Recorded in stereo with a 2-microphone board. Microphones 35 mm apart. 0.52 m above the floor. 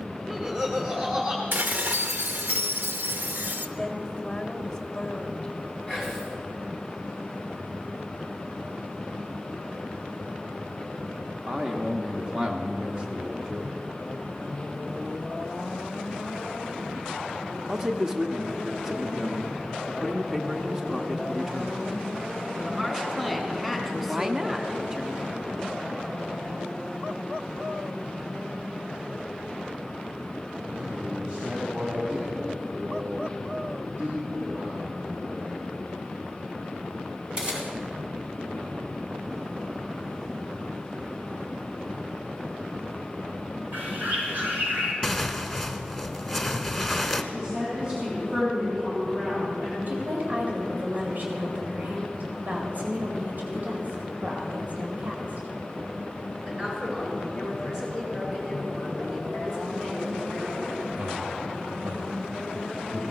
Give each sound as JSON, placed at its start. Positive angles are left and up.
{"t": 0.2, "sound": "laughter", "side_deg": -10, "distance_m": 1.0}
{"t": 1.5, "sound": "dishes clattering", "side_deg": -65, "distance_m": 0.7}
{"t": 3.8, "sound": "a woman speaking", "side_deg": 15, "distance_m": 1.7}
{"t": 5.9, "sound": "whispering", "side_deg": -20, "distance_m": 5.0}
{"t": 11.5, "sound": "a man speaking", "side_deg": -30, "distance_m": 1.1}
{"t": 17.7, "sound": "a man speaking", "side_deg": -15, "distance_m": 0.8}
{"t": 22.6, "sound": "a woman speaking", "side_deg": -5, "distance_m": 2.5}
{"t": 24.0, "sound": "a woman speaking", "side_deg": -20, "distance_m": 0.6}
{"t": 30.6, "sound": "a man speaking", "side_deg": -60, "distance_m": 4.0}
{"t": 37.4, "sound": "a camera shutter", "side_deg": -30, "distance_m": 3.0}
{"t": 43.7, "sound": "a bird", "side_deg": -85, "distance_m": 5.5}
{"t": 45.0, "sound": "tearing paper", "side_deg": 5, "distance_m": 0.9}
{"t": 47.3, "sound": "a woman speaking", "side_deg": -25, "distance_m": 3.0}
{"t": 49.9, "sound": "a woman speaking", "side_deg": -55, "distance_m": 2.0}
{"t": 56.5, "sound": "a woman speaking", "side_deg": -15, "distance_m": 5.5}
{"t": 61.0, "sound": "a man speaking", "side_deg": -65, "distance_m": 2.5}